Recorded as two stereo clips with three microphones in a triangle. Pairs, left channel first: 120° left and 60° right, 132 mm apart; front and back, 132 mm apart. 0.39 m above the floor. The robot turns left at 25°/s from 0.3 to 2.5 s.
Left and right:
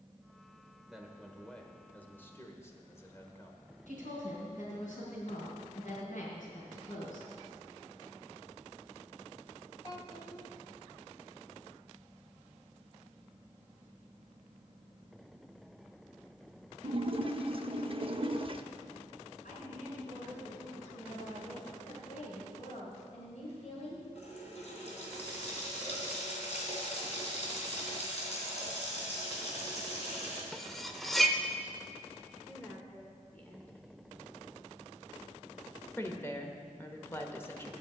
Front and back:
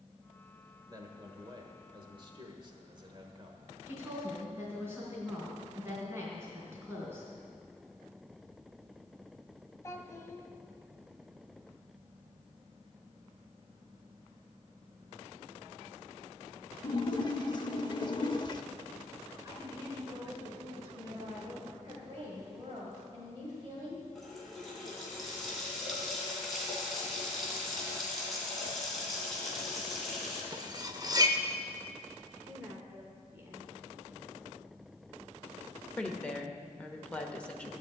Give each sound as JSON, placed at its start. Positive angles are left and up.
{"t": 0.9, "sound": "a man speaking", "azimuth_deg": -145, "distance_m": 1.4}
{"t": 3.9, "sound": "a woman speaking", "azimuth_deg": 110, "distance_m": 4.0}
{"t": 9.8, "sound": "a child speaking", "azimuth_deg": 70, "distance_m": 1.3}
{"t": 16.8, "sound": "a splash", "azimuth_deg": -40, "distance_m": 0.5}
{"t": 19.4, "sound": "a woman speaking", "azimuth_deg": 115, "distance_m": 4.5}
{"t": 21.8, "sound": "a woman speaking", "azimuth_deg": 130, "distance_m": 2.5}
{"t": 24.1, "sound": "a running tap", "azimuth_deg": 90, "distance_m": 3.0}
{"t": 30.5, "sound": "cutlery clinking", "azimuth_deg": -155, "distance_m": 0.7}
{"t": 32.5, "sound": "a woman speaking", "azimuth_deg": 165, "distance_m": 1.4}
{"t": 36.0, "sound": "a woman speaking", "azimuth_deg": 70, "distance_m": 1.0}